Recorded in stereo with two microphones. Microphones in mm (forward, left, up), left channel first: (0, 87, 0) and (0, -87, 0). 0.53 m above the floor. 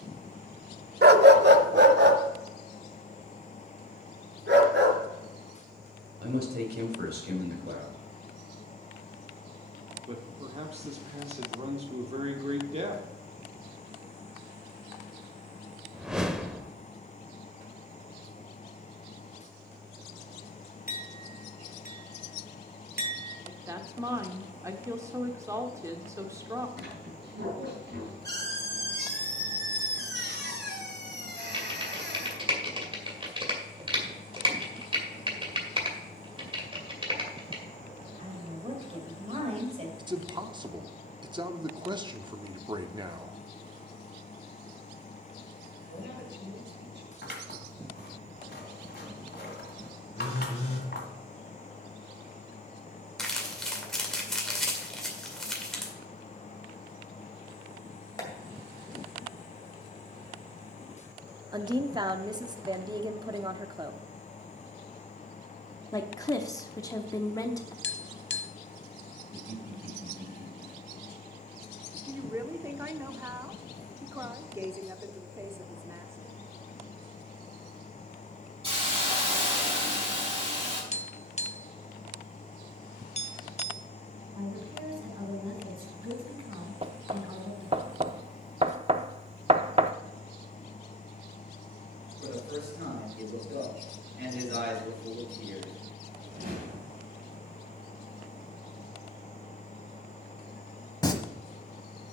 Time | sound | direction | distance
1.0 | a dog barking | 65° right (ahead or behind) | 0.7 m
6.2 | a man speaking | 60° right (ahead or behind) | 2.5 m
10.1 | a man speaking | 35° right (ahead or behind) | 1.1 m
15.9 | a whoosh | 5° right (ahead or behind) | 0.8 m
20.9 | a clink | 50° left (ahead or behind) | 3 m
23.5 | a woman speaking | 15° right (ahead or behind) | 1.2 m
26.8 | a squeak | 75° right (ahead or behind) | 3.5 m
31.5 | typing on a keyboard | 30° right (ahead or behind) | 2 m
38.2 | a woman speaking | 35° right (ahead or behind) | 2.5 m
40.0 | a man speaking | 25° right (ahead or behind) | 0.8 m
45.9 | a man speaking | 75° right (ahead or behind) | 4.5 m
47.2 | scissors | 65° left (ahead or behind) | 1.9 m
50.1 | a phone buzzing | 40° left (ahead or behind) | 3 m
53.2 | crumpling | 5° left (ahead or behind) | 2 m
58.2 | tapping | 20° left (ahead or behind) | 2 m
61.5 | a woman speaking | 25° right (ahead or behind) | 0.6 m
65.9 | a woman speaking | 20° left (ahead or behind) | 0.8 m
67.8 | tapping | 85° left | 0.5 m
69.3 | laughter | 10° right (ahead or behind) | 4 m
72.1 | a woman speaking | 15° right (ahead or behind) | 0.8 m
78.6 | a hiss | 30° right (ahead or behind) | 4.5 m
80.9 | tapping | 40° left (ahead or behind) | 0.9 m
84.3 | a woman speaking | 30° right (ahead or behind) | 5.5 m
86.8 | knocking | 35° right (ahead or behind) | 0.5 m
92.2 | a man speaking | 70° right (ahead or behind) | 4.5 m
96.2 | a whoosh | 50° right (ahead or behind) | 2.5 m
101.0 | singing | 20° left (ahead or behind) | 1.1 m